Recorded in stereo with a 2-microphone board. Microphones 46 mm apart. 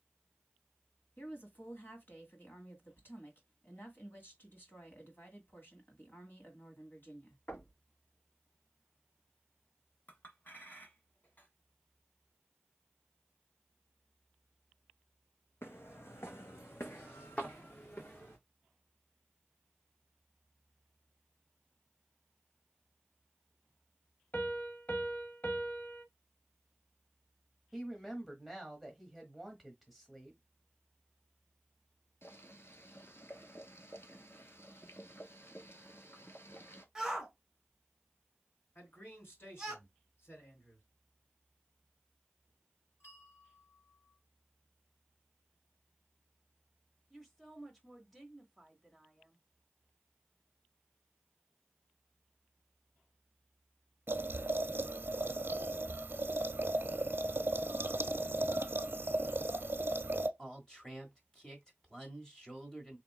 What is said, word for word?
Here was a full half-day for the Army of the Potomac, enough in which to destroy a divided portion of the Army of Northern Virginia. He remembered now that he had wanted to sleep. Ah! At Green Station, ah! said Andrews. You're so much more dignified than I am. All tramped, kicked, plunged, shouldered, and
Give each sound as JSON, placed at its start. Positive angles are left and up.
{"t": 1.2, "sound": "a woman speaking", "side_deg": 50, "distance_m": 2.0}
{"t": 7.5, "sound": "knocking", "side_deg": 55, "distance_m": 1.9}
{"t": 10.1, "sound": "a clink", "side_deg": 50, "distance_m": 1.2}
{"t": 15.6, "sound": "footsteps", "side_deg": 65, "distance_m": 0.9}
{"t": 17.4, "sound": "a thud", "side_deg": 35, "distance_m": 0.8}
{"t": 24.3, "sound": "a piano", "side_deg": 45, "distance_m": 0.9}
{"t": 27.7, "sound": "a woman speaking", "side_deg": 0, "distance_m": 1.1}
{"t": 32.2, "sound": "boiling", "side_deg": 70, "distance_m": 0.9}
{"t": 37.0, "sound": "a shout", "side_deg": -10, "distance_m": 1.6}
{"t": 38.8, "sound": "a man speaking", "side_deg": 65, "distance_m": 3.0}
{"t": 43.0, "sound": "a bell", "side_deg": 75, "distance_m": 3.0}
{"t": 47.1, "sound": "a woman speaking", "side_deg": 5, "distance_m": 1.1}
{"t": 54.1, "sound": "boiling", "side_deg": -65, "distance_m": 0.6}
{"t": 60.4, "sound": "a man speaking", "side_deg": 15, "distance_m": 1.3}